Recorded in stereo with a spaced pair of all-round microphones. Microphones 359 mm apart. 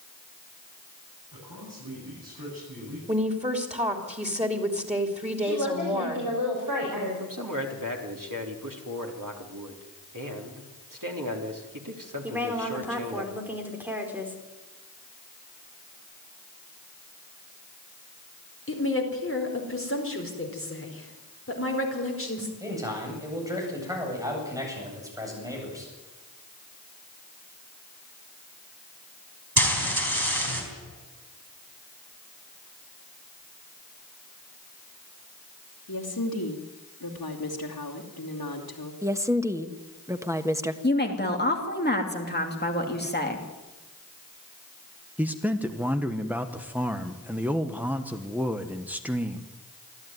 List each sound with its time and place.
1.3 s a man speaking: 70° right (ahead or behind), 9.5 m
3.1 s a woman speaking: 20° right (ahead or behind), 3 m
5.4 s a woman speaking: 65° right (ahead or behind), 6 m
7.2 s a man speaking: 60° right (ahead or behind), 3.5 m
12.2 s a woman speaking: 5° right (ahead or behind), 4 m
18.7 s a woman speaking: 35° left (ahead or behind), 4.5 m
22.6 s a man speaking: 10° right (ahead or behind), 8.5 m
29.6 s frying: 65° right (ahead or behind), 4 m
35.9 s a woman speaking: 75° left (ahead or behind), 3 m
39.0 s a woman speaking: 10° right (ahead or behind), 1.4 m
40.8 s a woman speaking: 30° left (ahead or behind), 3 m
45.2 s a man speaking: 5° right (ahead or behind), 1.2 m